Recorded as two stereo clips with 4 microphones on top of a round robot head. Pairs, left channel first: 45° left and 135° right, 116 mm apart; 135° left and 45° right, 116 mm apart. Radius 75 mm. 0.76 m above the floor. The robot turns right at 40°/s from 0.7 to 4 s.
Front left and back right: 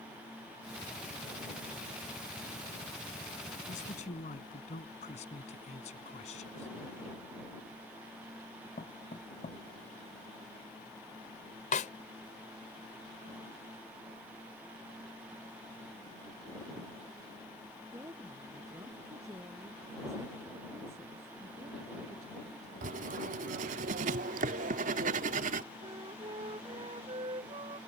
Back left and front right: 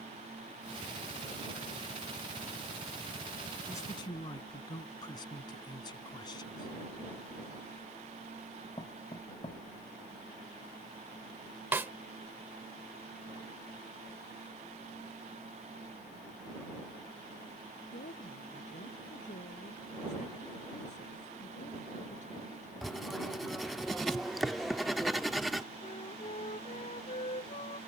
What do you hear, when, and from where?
3.7 s a man speaking: 65° left; by 6.7 s 80° left
8.8 s knocking: 75° left
11.7 s a snare drum: 25° left
17.9 s a woman speaking: 160° left
22.8 s writing: 135° right
25.8 s a flute: 175° left